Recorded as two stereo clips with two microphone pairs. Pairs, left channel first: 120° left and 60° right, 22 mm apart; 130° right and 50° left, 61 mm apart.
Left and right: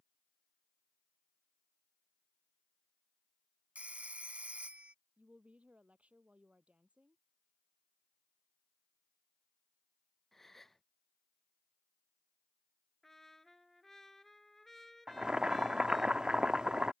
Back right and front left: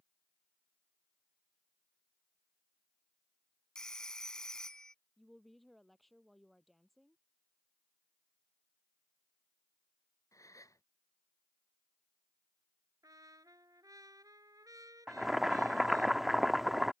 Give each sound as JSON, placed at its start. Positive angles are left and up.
{"t": 3.8, "sound": "a phone ringing", "azimuth_deg": -55}
{"t": 5.2, "sound": "a woman speaking", "azimuth_deg": -45}
{"t": 10.3, "sound": "a gasp", "azimuth_deg": -155}
{"t": 13.0, "sound": "a trumpet", "azimuth_deg": 50}
{"t": 15.1, "sound": "boiling", "azimuth_deg": -35}